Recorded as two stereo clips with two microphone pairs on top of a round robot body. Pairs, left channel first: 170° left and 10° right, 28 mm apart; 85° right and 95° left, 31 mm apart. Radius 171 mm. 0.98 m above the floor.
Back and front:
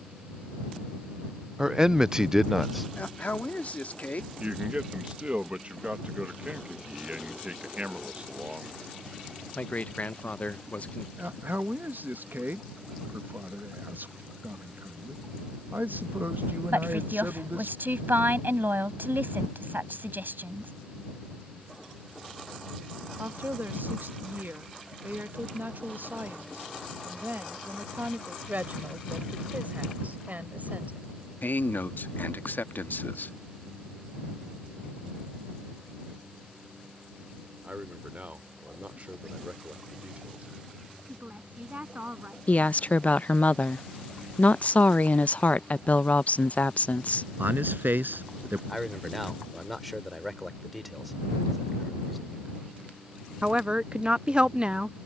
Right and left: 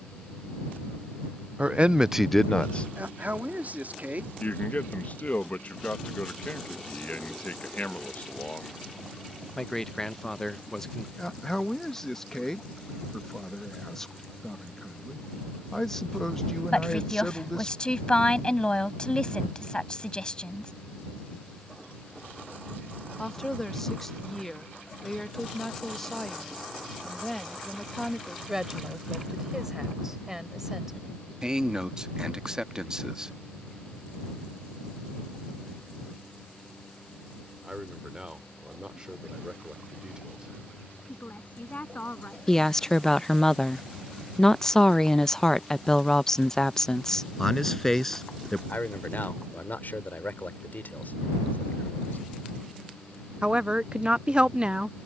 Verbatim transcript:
Her enmity did not. How, how is this, Kate? You can get them still, but you've got to go to Kankakee and take a hammerless along. My great-grandfather was con- how, how is this, Kate? Her father asked, not unkindly. I supposed you and but I had settled this... was too fine and loyal to listen to such suggestions. After their sixth year, they are taught natural science, and then the mechanical... Reginald lifted his hat and assented. Paying notes and acceptances. I remember now, but I'm not sure that I recollect the details. Bless you, that's all right. He asked her about her mother, not sorry in his heart at Bill Robson's absence. On his face, the... I remember now, but I'm not sure that I recollect the details. However, it could not be helped now.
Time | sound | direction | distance
1.6 | a man speaking | 55° left | ?
3.0 | a man speaking | 130° left | ?
4.4 | a man speaking | 65° right | ?
9.6 | a man speaking | 155° right | ?
11.2 | a man speaking | 15° right | ?
16.7 | a woman speaking | 25° right | ?
23.2 | a woman speaking | 10° right | ?
28.5 | a woman speaking | 20° left | ?
31.4 | a man speaking | 165° left | ?
37.6 | a man speaking | 30° left | ?
41.1 | a woman speaking | 50° right | ?
42.5 | a woman speaking | 155° right | ?
47.4 | a man speaking | 5° right | ?
48.7 | a man speaking | 105° right | ?
53.4 | a woman speaking | 40° left | ?